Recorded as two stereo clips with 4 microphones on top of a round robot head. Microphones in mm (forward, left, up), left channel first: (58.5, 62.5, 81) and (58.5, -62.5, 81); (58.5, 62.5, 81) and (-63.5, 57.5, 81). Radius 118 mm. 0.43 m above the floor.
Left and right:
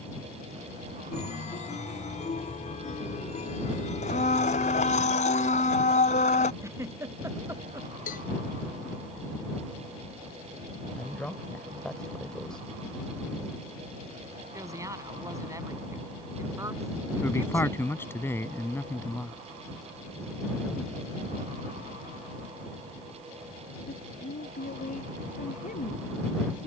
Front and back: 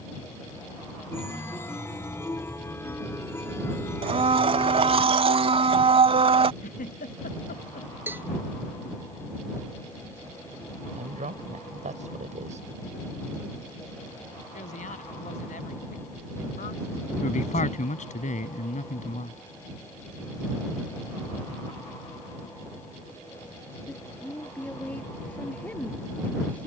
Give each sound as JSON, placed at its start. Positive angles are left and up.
{"t": 1.1, "sound": "a chime", "azimuth_deg": 70}
{"t": 4.0, "sound": "a blender", "azimuth_deg": 140}
{"t": 6.6, "sound": "a giggle", "azimuth_deg": -25}
{"t": 8.1, "sound": "a cowbell", "azimuth_deg": 110}
{"t": 11.0, "sound": "a woman speaking", "azimuth_deg": 175}
{"t": 14.5, "sound": "a woman speaking", "azimuth_deg": -25}
{"t": 17.2, "sound": "a man speaking", "azimuth_deg": 20}
{"t": 23.9, "sound": "a woman speaking", "azimuth_deg": 80}